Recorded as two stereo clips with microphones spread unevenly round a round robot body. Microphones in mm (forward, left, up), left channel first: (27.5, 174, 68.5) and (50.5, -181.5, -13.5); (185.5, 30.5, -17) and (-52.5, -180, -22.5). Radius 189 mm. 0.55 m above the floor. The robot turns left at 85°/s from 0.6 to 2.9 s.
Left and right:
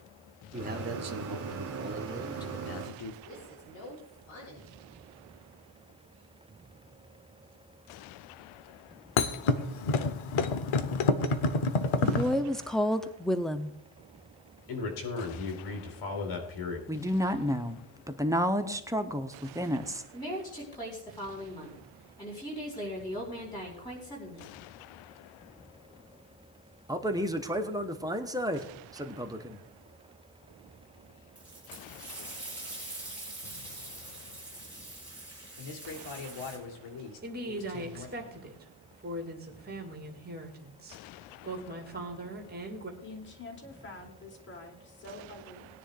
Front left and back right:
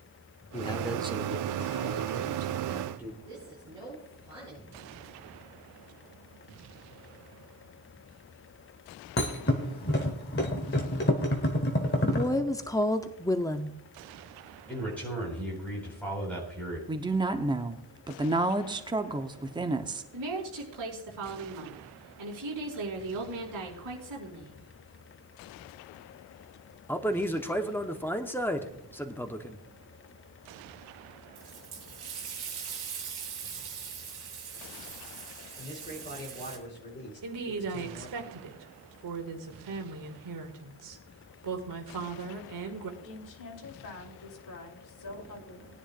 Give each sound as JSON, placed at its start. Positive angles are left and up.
{"t": 0.5, "sound": "a man speaking", "azimuth_deg": -25, "distance_m": 1.3}
{"t": 3.2, "sound": "a woman speaking", "azimuth_deg": 140, "distance_m": 6.0}
{"t": 9.2, "sound": "a thud", "azimuth_deg": 105, "distance_m": 0.9}
{"t": 12.0, "sound": "a woman speaking", "azimuth_deg": -25, "distance_m": 0.6}
{"t": 14.7, "sound": "a man speaking", "azimuth_deg": 130, "distance_m": 3.5}
{"t": 16.9, "sound": "a woman speaking", "azimuth_deg": -90, "distance_m": 0.7}
{"t": 20.1, "sound": "a woman speaking", "azimuth_deg": 175, "distance_m": 4.0}
{"t": 26.9, "sound": "a man speaking", "azimuth_deg": -40, "distance_m": 0.9}
{"t": 31.4, "sound": "a running tap", "azimuth_deg": -170, "distance_m": 2.5}
{"t": 35.6, "sound": "a man speaking", "azimuth_deg": 110, "distance_m": 2.5}
{"t": 37.2, "sound": "a woman speaking", "azimuth_deg": -140, "distance_m": 1.8}
{"t": 43.0, "sound": "a woman speaking", "azimuth_deg": 30, "distance_m": 2.5}